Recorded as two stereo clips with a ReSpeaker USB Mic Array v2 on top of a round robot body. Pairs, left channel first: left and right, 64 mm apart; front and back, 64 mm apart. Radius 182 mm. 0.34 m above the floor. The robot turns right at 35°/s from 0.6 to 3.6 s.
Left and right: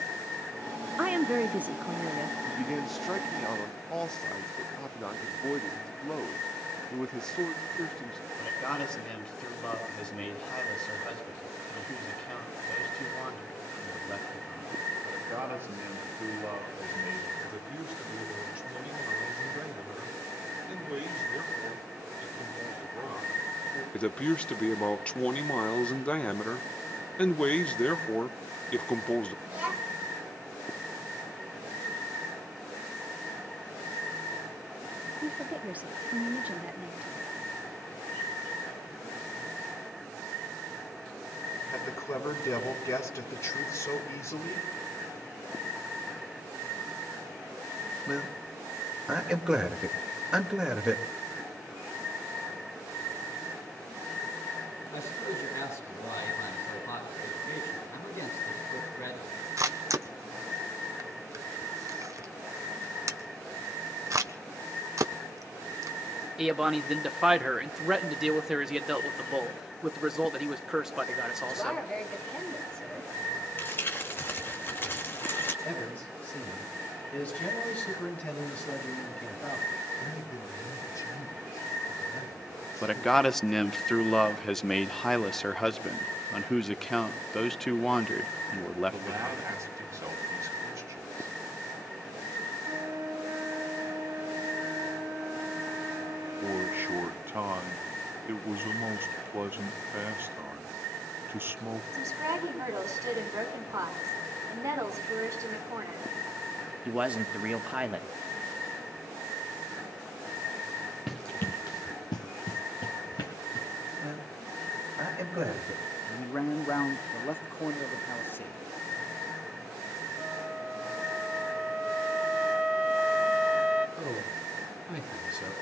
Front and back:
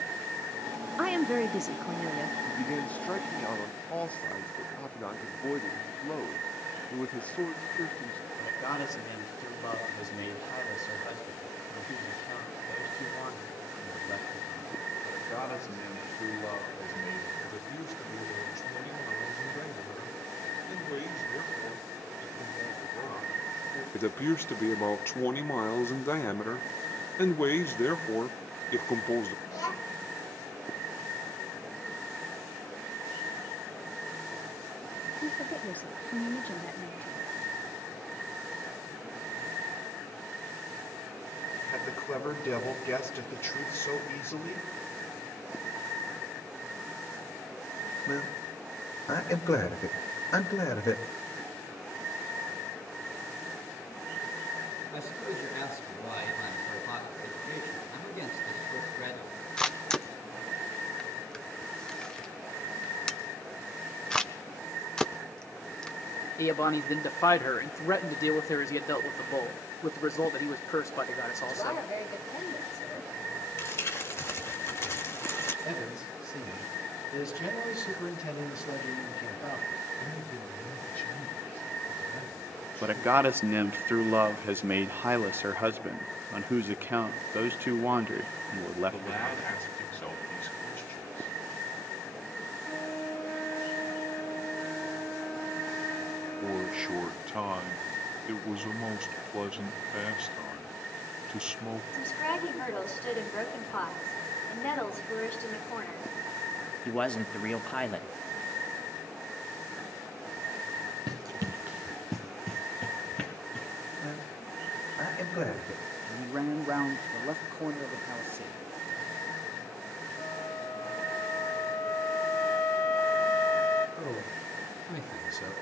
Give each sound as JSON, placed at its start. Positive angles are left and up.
{"t": 1.0, "sound": "a woman speaking", "azimuth_deg": -125, "distance_m": 1.1}
{"t": 2.5, "sound": "a man speaking", "azimuth_deg": -15, "distance_m": 0.8}
{"t": 8.4, "sound": "a man speaking", "azimuth_deg": 15, "distance_m": 5.5}
{"t": 15.0, "sound": "a man speaking", "azimuth_deg": -35, "distance_m": 4.5}
{"t": 17.4, "sound": "a man speaking", "azimuth_deg": -20, "distance_m": 5.5}
{"t": 23.9, "sound": "a man speaking", "azimuth_deg": 25, "distance_m": 1.4}
{"t": 29.4, "sound": "a child speaking", "azimuth_deg": -25, "distance_m": 2.5}
{"t": 35.2, "sound": "a woman speaking", "azimuth_deg": -40, "distance_m": 1.4}
{"t": 41.7, "sound": "a man speaking", "azimuth_deg": 50, "distance_m": 5.0}
{"t": 48.1, "sound": "a man speaking", "azimuth_deg": -15, "distance_m": 2.0}
{"t": 54.9, "sound": "a man speaking", "azimuth_deg": 40, "distance_m": 9.0}
{"t": 59.6, "sound": "a camera shutter", "azimuth_deg": -75, "distance_m": 1.3}
{"t": 66.4, "sound": "a man speaking", "azimuth_deg": -10, "distance_m": 1.4}
{"t": 71.4, "sound": "a woman speaking", "azimuth_deg": 15, "distance_m": 4.0}
{"t": 73.6, "sound": "crumpling", "azimuth_deg": 40, "distance_m": 2.5}
{"t": 75.6, "sound": "a man speaking", "azimuth_deg": 25, "distance_m": 9.0}
{"t": 80.0, "sound": "a man speaking", "azimuth_deg": 60, "distance_m": 4.5}
{"t": 82.8, "sound": "a man speaking", "azimuth_deg": 170, "distance_m": 1.3}
{"t": 88.9, "sound": "a man speaking", "azimuth_deg": -55, "distance_m": 3.0}
{"t": 92.6, "sound": "a flute", "azimuth_deg": -45, "distance_m": 3.5}
{"t": 96.4, "sound": "a man speaking", "azimuth_deg": -110, "distance_m": 1.3}
{"t": 101.9, "sound": "a woman speaking", "azimuth_deg": -55, "distance_m": 4.0}
{"t": 106.8, "sound": "a man speaking", "azimuth_deg": -50, "distance_m": 1.4}
{"t": 111.1, "sound": "running footsteps", "azimuth_deg": -175, "distance_m": 0.7}
{"t": 114.0, "sound": "a man speaking", "azimuth_deg": -45, "distance_m": 5.0}
{"t": 116.0, "sound": "a man speaking", "azimuth_deg": 135, "distance_m": 1.2}
{"t": 120.2, "sound": "a flute", "azimuth_deg": -30, "distance_m": 1.8}
{"t": 124.0, "sound": "a man speaking", "azimuth_deg": -20, "distance_m": 7.0}